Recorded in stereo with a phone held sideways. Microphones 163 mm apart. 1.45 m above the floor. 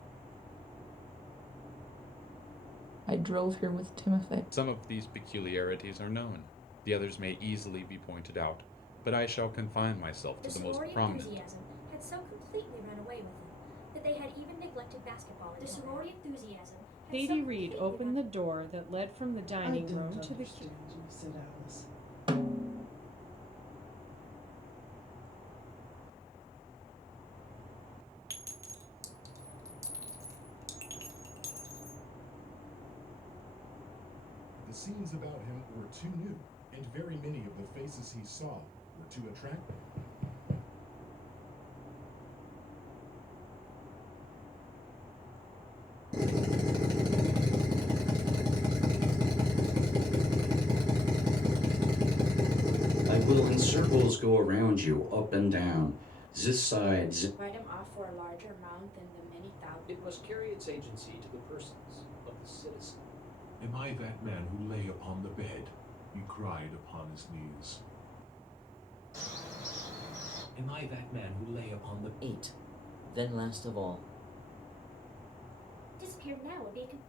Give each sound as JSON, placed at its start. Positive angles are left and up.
{"t": 3.1, "sound": "a woman speaking", "side_deg": -30, "distance_m": 0.6}
{"t": 4.5, "sound": "a man speaking", "side_deg": 75, "distance_m": 0.5}
{"t": 10.4, "sound": "a woman speaking", "side_deg": -85, "distance_m": 1.2}
{"t": 15.6, "sound": "a woman speaking", "side_deg": -50, "distance_m": 2.0}
{"t": 17.1, "sound": "a woman speaking", "side_deg": -40, "distance_m": 0.6}
{"t": 19.6, "sound": "a woman speaking", "side_deg": -60, "distance_m": 1.7}
{"t": 22.3, "sound": "a snare drum", "side_deg": -30, "distance_m": 0.7}
{"t": 28.3, "sound": "a clink", "side_deg": -20, "distance_m": 0.8}
{"t": 34.6, "sound": "a man speaking", "side_deg": -80, "distance_m": 1.4}
{"t": 39.7, "sound": "knocking", "side_deg": -60, "distance_m": 0.6}
{"t": 46.1, "sound": "a drill", "side_deg": -25, "distance_m": 2.0}
{"t": 53.1, "sound": "a man speaking", "side_deg": -55, "distance_m": 2.0}
{"t": 57.4, "sound": "a woman speaking", "side_deg": -40, "distance_m": 3.0}
{"t": 59.9, "sound": "a man speaking", "side_deg": -35, "distance_m": 3.5}
{"t": 63.6, "sound": "a man speaking", "side_deg": -30, "distance_m": 2.5}
{"t": 69.1, "sound": "a bird", "side_deg": -20, "distance_m": 2.0}
{"t": 70.5, "sound": "a man speaking", "side_deg": -45, "distance_m": 3.0}
{"t": 72.2, "sound": "a man speaking", "side_deg": -30, "distance_m": 1.0}
{"t": 76.0, "sound": "a woman speaking", "side_deg": -60, "distance_m": 2.5}